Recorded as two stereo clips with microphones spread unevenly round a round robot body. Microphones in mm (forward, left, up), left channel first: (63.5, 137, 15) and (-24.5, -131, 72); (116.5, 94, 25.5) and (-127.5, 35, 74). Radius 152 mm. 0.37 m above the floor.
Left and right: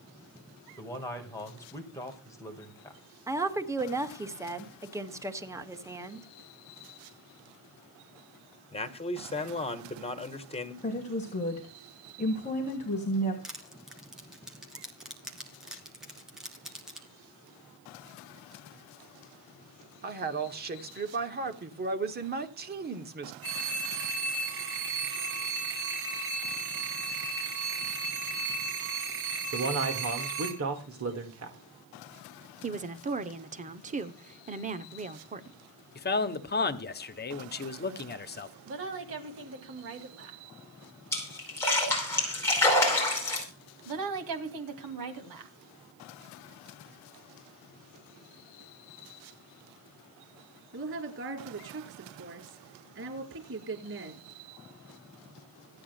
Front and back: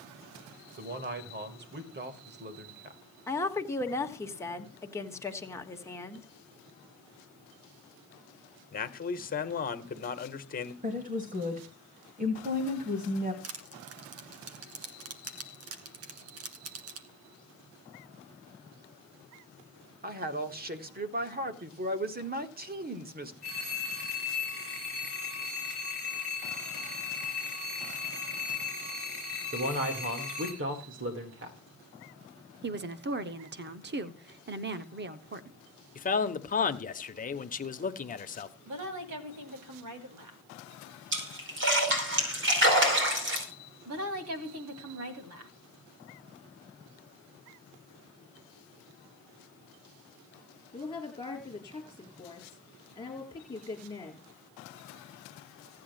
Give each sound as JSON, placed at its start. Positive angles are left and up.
{"t": 0.8, "sound": "a man speaking", "azimuth_deg": 145, "distance_m": 1.8}
{"t": 3.3, "sound": "a woman speaking", "azimuth_deg": -15, "distance_m": 1.4}
{"t": 8.7, "sound": "a man speaking", "azimuth_deg": 25, "distance_m": 1.4}
{"t": 10.8, "sound": "a woman speaking", "azimuth_deg": 130, "distance_m": 2.5}
{"t": 13.4, "sound": "crushing", "azimuth_deg": 165, "distance_m": 1.7}
{"t": 20.0, "sound": "a woman speaking", "azimuth_deg": -145, "distance_m": 1.3}
{"t": 23.4, "sound": "a phone ringing", "azimuth_deg": -100, "distance_m": 4.5}
{"t": 29.5, "sound": "a man speaking", "azimuth_deg": -135, "distance_m": 1.7}
{"t": 32.6, "sound": "a woman speaking", "azimuth_deg": -170, "distance_m": 0.8}
{"t": 36.0, "sound": "a man speaking", "azimuth_deg": 45, "distance_m": 1.1}
{"t": 38.6, "sound": "a woman speaking", "azimuth_deg": -155, "distance_m": 3.0}
{"t": 41.1, "sound": "a splash", "azimuth_deg": 150, "distance_m": 5.0}
{"t": 43.9, "sound": "a woman speaking", "azimuth_deg": -130, "distance_m": 2.5}
{"t": 50.7, "sound": "a woman speaking", "azimuth_deg": -60, "distance_m": 5.0}